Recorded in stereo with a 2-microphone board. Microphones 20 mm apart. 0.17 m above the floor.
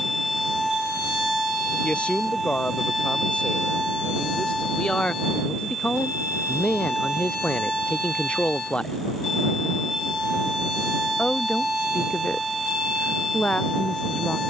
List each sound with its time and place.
1.8 s a man speaking: 70° left (ahead or behind); by 4.7 s 75° left (ahead or behind)
4.8 s a man speaking: 75° left (ahead or behind)
11.2 s a woman speaking: 60° left (ahead or behind)